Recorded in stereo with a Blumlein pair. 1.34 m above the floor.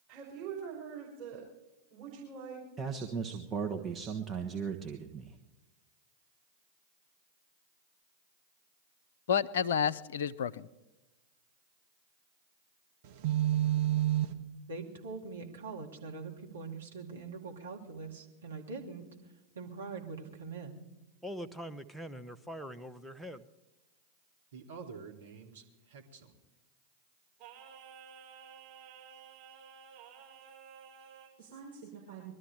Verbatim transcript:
Have you ever heard of the would you like? Passiveness of Bartleby sometimes irritated me. But at last it is broken. They told me at college that other people understood the integral calculus, and I didn't, then pride would have come in. All the time the cannon are firing over their head. The other name's Hexam. The sign signified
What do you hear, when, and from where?
0.1 s a woman speaking: 40° right, 4.5 m
2.8 s a man speaking: 20° right, 1.3 m
9.3 s a man speaking: 60° left, 0.5 m
13.0 s a phone buzzing: 50° right, 1.4 m
14.7 s a woman speaking: 70° right, 2.5 m
21.2 s a man speaking: 5° left, 0.9 m
24.5 s a man speaking: 65° right, 2.5 m
27.4 s singing: 45° right, 6 m
31.4 s a woman speaking: 70° right, 6 m